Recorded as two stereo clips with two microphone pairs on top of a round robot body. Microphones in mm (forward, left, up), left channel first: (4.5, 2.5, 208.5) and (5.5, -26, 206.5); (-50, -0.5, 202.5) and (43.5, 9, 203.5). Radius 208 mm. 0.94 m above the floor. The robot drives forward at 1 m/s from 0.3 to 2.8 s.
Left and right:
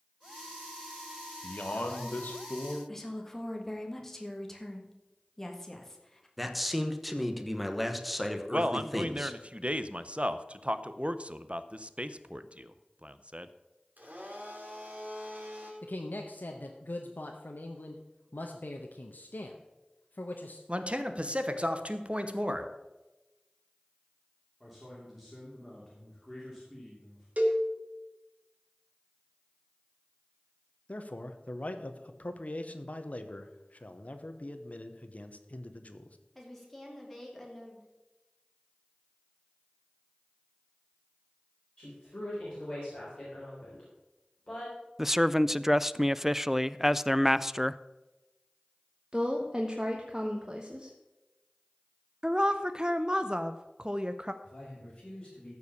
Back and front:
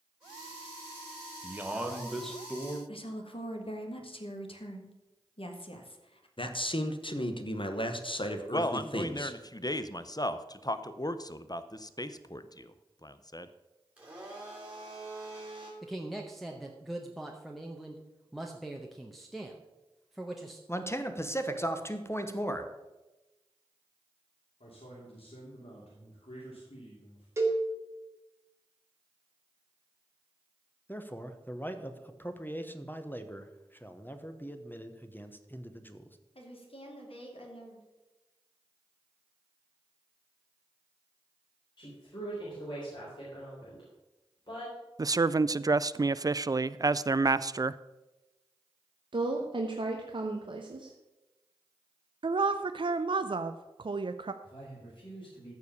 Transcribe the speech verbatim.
Beyond this door? I shall look forward very much to your return. Yes, yes. That seemed to me to be my last sight of Well, earthly I'm going there in things. a few days myself to talk to Orgsild about this spaceport deal, Blount said. The king next said that goods bought from England must bear the king's stamp, for which is Montana Pacific's off two points more. I saw him descend the mountain with greater speed than... Therefore, the right of appropriation by labor shall never be admitted against individuals. As we scan the vague unknown... She threw it into the wastebasket unopened. But the servants addressed me officially as their master. Dull and trite commonplaces. Hurrah for Karamazov, Kolya cried. If I had refused to be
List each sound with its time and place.
1.4 s a man speaking: 75° left, 1.8 m; by 2.8 s 120° left, 2.0 m
2.9 s a woman speaking: 170° left, 1.7 m
6.4 s a man speaking: 170° right, 1.3 m
8.5 s a man speaking: 130° right, 0.8 m
14.0 s a blender: 70° right, 4 m
15.8 s a man speaking: 95° left, 0.9 m
20.7 s a man speaking: 115° right, 1.3 m
24.6 s a man speaking: 175° right, 3 m
27.4 s a cowbell: 55° right, 1.8 m
30.9 s a man speaking: 120° left, 1.2 m
36.4 s a woman speaking: 175° left, 3 m
41.8 s a woman speaking: 145° left, 3.5 m
45.0 s a man speaking: 20° right, 0.6 m
49.1 s a woman speaking: 25° right, 1.1 m
52.2 s a woman speaking: 25° right, 0.6 m
54.4 s a man speaking: 150° left, 7 m